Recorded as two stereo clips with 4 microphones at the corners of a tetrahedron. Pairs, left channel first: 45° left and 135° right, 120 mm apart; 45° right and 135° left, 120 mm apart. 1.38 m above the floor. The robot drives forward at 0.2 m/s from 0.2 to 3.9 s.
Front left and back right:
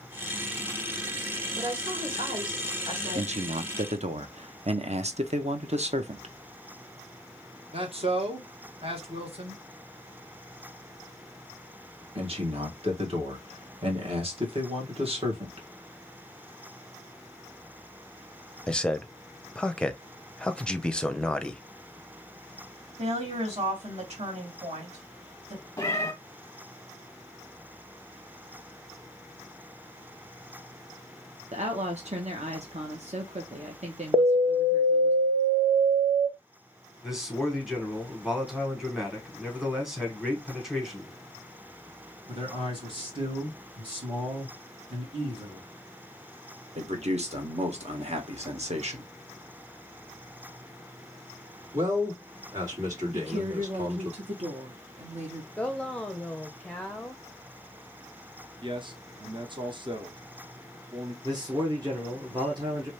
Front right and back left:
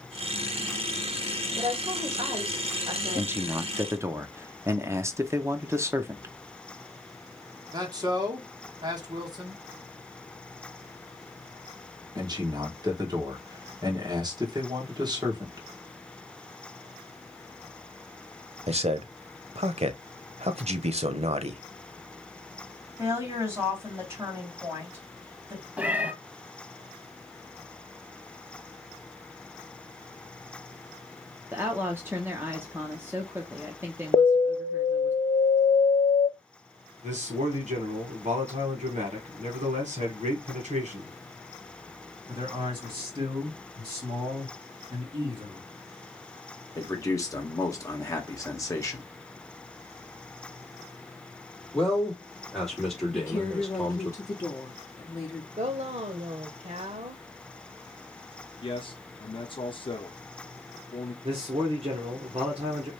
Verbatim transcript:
But I saw his eyes. I said. And she knocked at the door and asked if they wanted a servant. That so? Asked Wilson. And she knocked at the door and asked if they wanted a servant. I said, Pocket, how could you be so naughty? Failure is often the turning point. The... the outlaws turned their eyes upon us so quickly, I think they must have overheard my whisper. This swarthy general, volatile and dramatic, nevertheless had great penetration. Their eyes were still and small and evil. They produced a most unhappy sensation. Well, asked Mister Damon as palms up to the door and later, go long, old cow. Yes, and that's all settled. Well, this swarthy general, volatile and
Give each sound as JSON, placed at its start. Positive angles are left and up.
{"t": 1.6, "sound": "a woman speaking", "azimuth_deg": 175, "distance_m": 1.6}
{"t": 3.1, "sound": "a man speaking", "azimuth_deg": -150, "distance_m": 0.5}
{"t": 7.7, "sound": "a man speaking", "azimuth_deg": -170, "distance_m": 1.2}
{"t": 12.2, "sound": "a man speaking", "azimuth_deg": -170, "distance_m": 1.6}
{"t": 18.7, "sound": "a man speaking", "azimuth_deg": 125, "distance_m": 0.6}
{"t": 23.0, "sound": "a woman speaking", "azimuth_deg": -160, "distance_m": 2.5}
{"t": 25.8, "sound": "a cat meowing", "azimuth_deg": 70, "distance_m": 0.7}
{"t": 31.5, "sound": "a woman speaking", "azimuth_deg": -155, "distance_m": 0.8}
{"t": 34.1, "sound": "an alarm", "azimuth_deg": -80, "distance_m": 0.7}
{"t": 37.0, "sound": "a man speaking", "azimuth_deg": 140, "distance_m": 1.7}
{"t": 42.3, "sound": "a man speaking", "azimuth_deg": 180, "distance_m": 2.5}
{"t": 46.8, "sound": "a man speaking", "azimuth_deg": -110, "distance_m": 1.3}
{"t": 51.7, "sound": "a man speaking", "azimuth_deg": -135, "distance_m": 1.9}
{"t": 53.1, "sound": "a woman speaking", "azimuth_deg": -110, "distance_m": 0.8}
{"t": 55.6, "sound": "a woman speaking", "azimuth_deg": 125, "distance_m": 0.5}
{"t": 58.6, "sound": "a man speaking", "azimuth_deg": -90, "distance_m": 0.8}
{"t": 61.2, "sound": "a man speaking", "azimuth_deg": 170, "distance_m": 1.0}